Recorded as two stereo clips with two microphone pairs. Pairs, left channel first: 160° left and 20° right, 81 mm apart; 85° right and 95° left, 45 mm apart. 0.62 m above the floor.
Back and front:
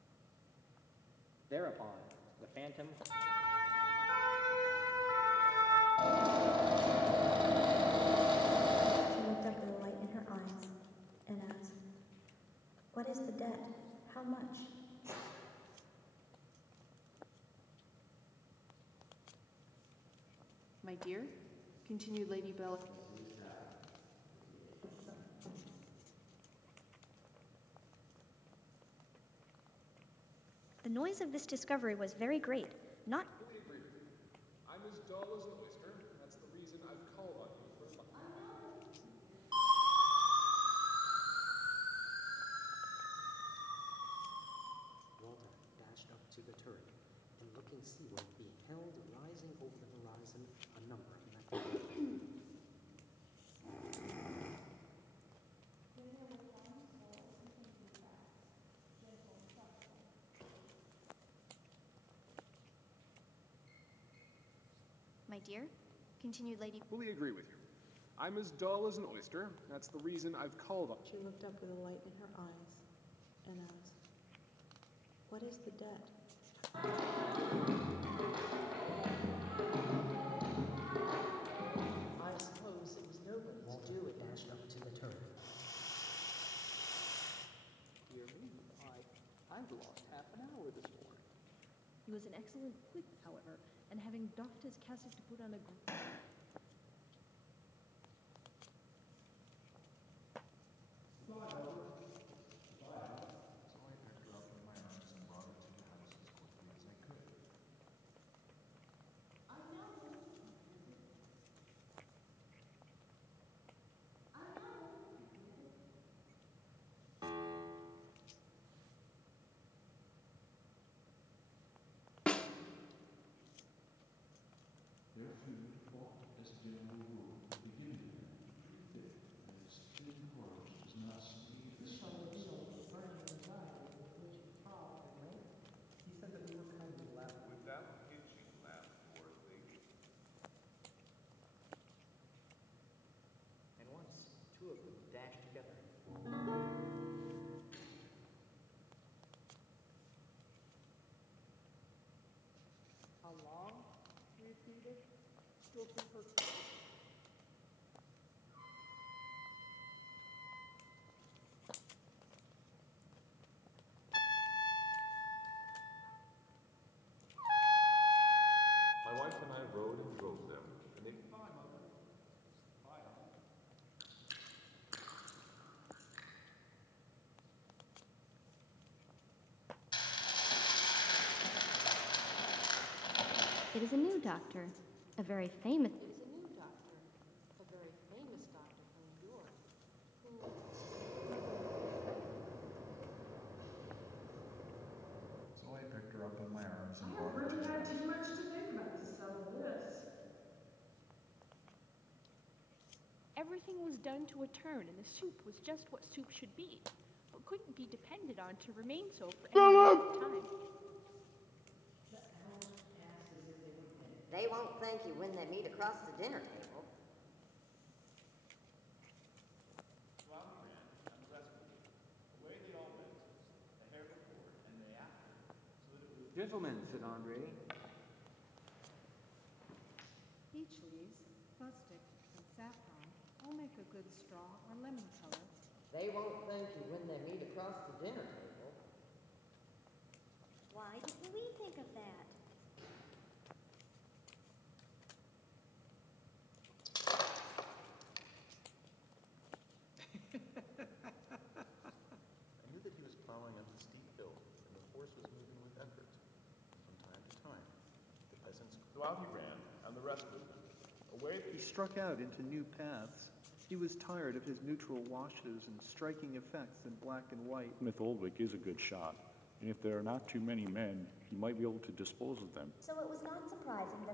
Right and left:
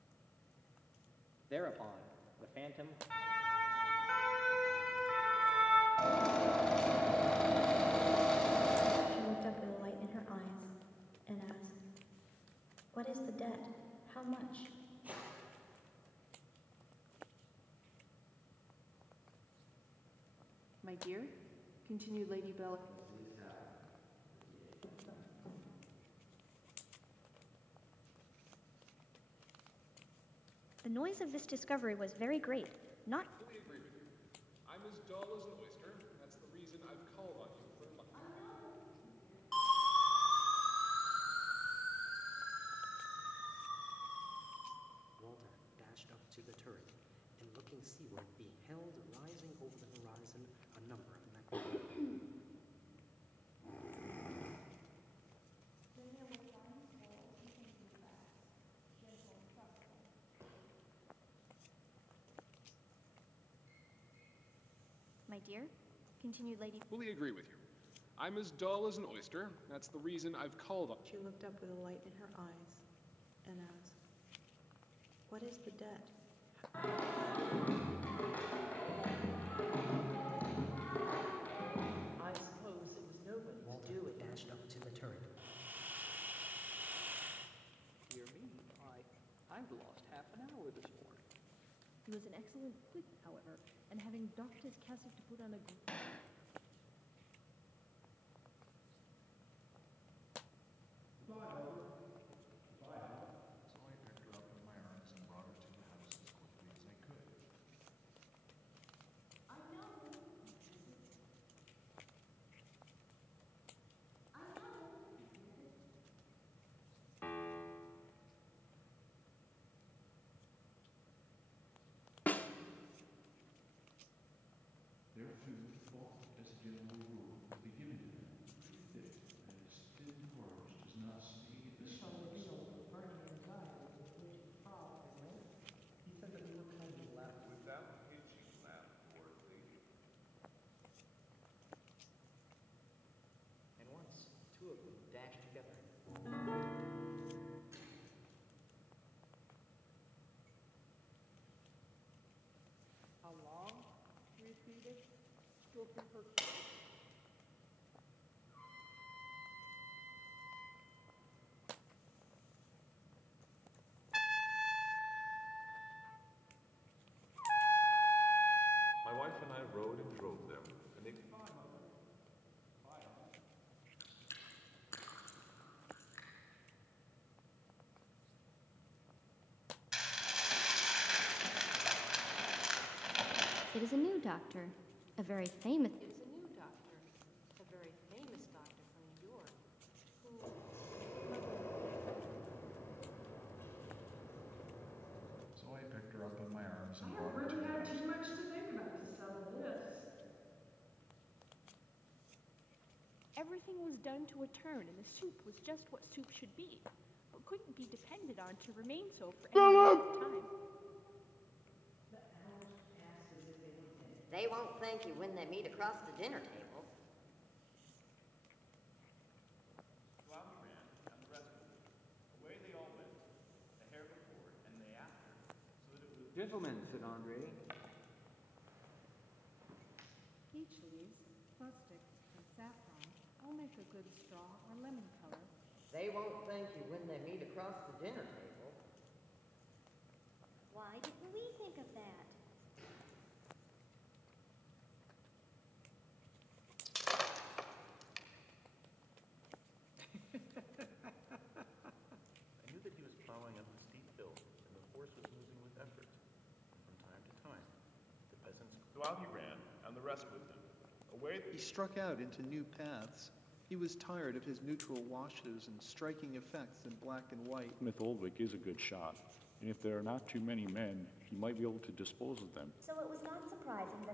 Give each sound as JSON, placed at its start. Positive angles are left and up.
{"t": 1.5, "sound": "a man speaking", "azimuth_deg": 0, "distance_m": 0.9}
{"t": 3.1, "sound": "a siren", "azimuth_deg": -15, "distance_m": 5.5}
{"t": 6.0, "sound": "a drill", "azimuth_deg": -10, "distance_m": 4.5}
{"t": 9.1, "sound": "a woman speaking", "azimuth_deg": -145, "distance_m": 3.5}
{"t": 15.0, "sound": "a whoosh", "azimuth_deg": 35, "distance_m": 6.5}
{"t": 20.8, "sound": "a woman speaking", "azimuth_deg": 60, "distance_m": 1.1}
{"t": 22.9, "sound": "a man speaking", "azimuth_deg": 135, "distance_m": 8.0}
{"t": 24.8, "sound": "tapping", "azimuth_deg": -90, "distance_m": 6.0}
{"t": 30.8, "sound": "a woman speaking", "azimuth_deg": -115, "distance_m": 0.6}
{"t": 33.4, "sound": "a man speaking", "azimuth_deg": -165, "distance_m": 3.5}
{"t": 38.1, "sound": "a woman speaking", "azimuth_deg": -45, "distance_m": 6.0}
{"t": 39.5, "sound": "a siren", "azimuth_deg": 0, "distance_m": 8.0}
{"t": 45.2, "sound": "a man speaking", "azimuth_deg": 165, "distance_m": 2.0}
{"t": 51.5, "sound": "a cough", "azimuth_deg": -135, "distance_m": 1.6}
{"t": 56.0, "sound": "a woman speaking", "azimuth_deg": -10, "distance_m": 4.0}
{"t": 60.4, "sound": "a drawer", "azimuth_deg": 80, "distance_m": 7.5}
{"t": 65.3, "sound": "a woman speaking", "azimuth_deg": 70, "distance_m": 0.7}
{"t": 66.9, "sound": "a man speaking", "azimuth_deg": -5, "distance_m": 0.6}
{"t": 71.0, "sound": "a woman speaking", "azimuth_deg": 165, "distance_m": 1.5}
{"t": 76.7, "sound": "singing", "azimuth_deg": -35, "distance_m": 7.0}
{"t": 82.2, "sound": "a woman speaking", "azimuth_deg": 135, "distance_m": 3.0}
{"t": 83.6, "sound": "a man speaking", "azimuth_deg": -175, "distance_m": 3.5}
{"t": 85.4, "sound": "a hiss", "azimuth_deg": 130, "distance_m": 1.4}
{"t": 88.1, "sound": "a man speaking", "azimuth_deg": 150, "distance_m": 1.7}
{"t": 92.1, "sound": "a woman speaking", "azimuth_deg": 90, "distance_m": 0.8}
{"t": 95.9, "sound": "a gunshot", "azimuth_deg": -145, "distance_m": 0.7}
{"t": 101.2, "sound": "a man speaking", "azimuth_deg": 145, "distance_m": 7.0}
{"t": 103.7, "sound": "a man speaking", "azimuth_deg": -160, "distance_m": 4.0}
{"t": 109.5, "sound": "a woman speaking", "azimuth_deg": -35, "distance_m": 6.5}
{"t": 114.3, "sound": "a woman speaking", "azimuth_deg": 10, "distance_m": 5.0}
{"t": 117.2, "sound": "a piano", "azimuth_deg": -45, "distance_m": 0.9}
{"t": 122.3, "sound": "a snare drum", "azimuth_deg": -130, "distance_m": 1.2}
{"t": 125.2, "sound": "a man speaking", "azimuth_deg": 140, "distance_m": 8.5}
{"t": 131.8, "sound": "a man speaking", "azimuth_deg": -40, "distance_m": 6.0}
{"t": 135.0, "sound": "a man speaking", "azimuth_deg": 35, "distance_m": 3.5}
{"t": 137.4, "sound": "a man speaking", "azimuth_deg": 95, "distance_m": 4.0}
{"t": 143.8, "sound": "a man speaking", "azimuth_deg": -140, "distance_m": 3.0}
{"t": 146.1, "sound": "a piano", "azimuth_deg": -45, "distance_m": 1.3}
{"t": 147.7, "sound": "a microwave", "azimuth_deg": 90, "distance_m": 5.5}
{"t": 153.2, "sound": "a woman speaking", "azimuth_deg": 135, "distance_m": 1.4}
{"t": 156.4, "sound": "a clap", "azimuth_deg": 15, "distance_m": 3.0}
{"t": 158.5, "sound": "a trumpet", "azimuth_deg": -25, "distance_m": 9.0}
{"t": 164.1, "sound": "a trumpet", "azimuth_deg": 175, "distance_m": 0.7}
{"t": 167.4, "sound": "a trumpet", "azimuth_deg": -55, "distance_m": 0.7}
{"t": 169.0, "sound": "a man speaking", "azimuth_deg": -35, "distance_m": 2.5}
{"t": 171.2, "sound": "a man speaking", "azimuth_deg": 50, "distance_m": 4.5}
{"t": 174.0, "sound": "chewing", "azimuth_deg": -75, "distance_m": 3.5}
{"t": 179.9, "sound": "dishes clattering", "azimuth_deg": 170, "distance_m": 2.5}
{"t": 183.7, "sound": "a woman speaking", "azimuth_deg": -160, "distance_m": 0.6}
{"t": 186.0, "sound": "a woman speaking", "azimuth_deg": -15, "distance_m": 2.0}
{"t": 190.4, "sound": "a sliding door", "azimuth_deg": -70, "distance_m": 2.5}
{"t": 195.6, "sound": "a man speaking", "azimuth_deg": 30, "distance_m": 3.5}
{"t": 197.0, "sound": "a woman speaking", "azimuth_deg": 30, "distance_m": 7.0}
{"t": 203.4, "sound": "a woman speaking", "azimuth_deg": -90, "distance_m": 0.7}
{"t": 209.6, "sound": "a shout", "azimuth_deg": -130, "distance_m": 0.7}
{"t": 212.1, "sound": "a man speaking", "azimuth_deg": -50, "distance_m": 9.5}
{"t": 214.3, "sound": "a woman speaking", "azimuth_deg": 25, "distance_m": 1.9}
{"t": 220.2, "sound": "a man speaking", "azimuth_deg": -20, "distance_m": 4.5}
{"t": 226.3, "sound": "a man speaking", "azimuth_deg": -75, "distance_m": 1.7}
{"t": 227.7, "sound": "footsteps", "azimuth_deg": 60, "distance_m": 2.5}
{"t": 230.5, "sound": "a woman speaking", "azimuth_deg": 90, "distance_m": 1.3}
{"t": 235.9, "sound": "a woman speaking", "azimuth_deg": 155, "distance_m": 1.9}
{"t": 240.7, "sound": "a woman speaking", "azimuth_deg": 105, "distance_m": 1.6}
{"t": 242.8, "sound": "a gunshot", "azimuth_deg": -15, "distance_m": 10.0}
{"t": 246.8, "sound": "breaking glass", "azimuth_deg": -175, "distance_m": 1.7}
{"t": 250.0, "sound": "a giggle", "azimuth_deg": 60, "distance_m": 1.2}
{"t": 252.6, "sound": "a man speaking", "azimuth_deg": 135, "distance_m": 2.0}
{"t": 258.9, "sound": "a man speaking", "azimuth_deg": -175, "distance_m": 2.0}
{"t": 261.5, "sound": "a man speaking", "azimuth_deg": 5, "distance_m": 0.8}
{"t": 267.8, "sound": "a man speaking", "azimuth_deg": -70, "distance_m": 0.6}
{"t": 272.8, "sound": "a woman speaking", "azimuth_deg": 115, "distance_m": 2.5}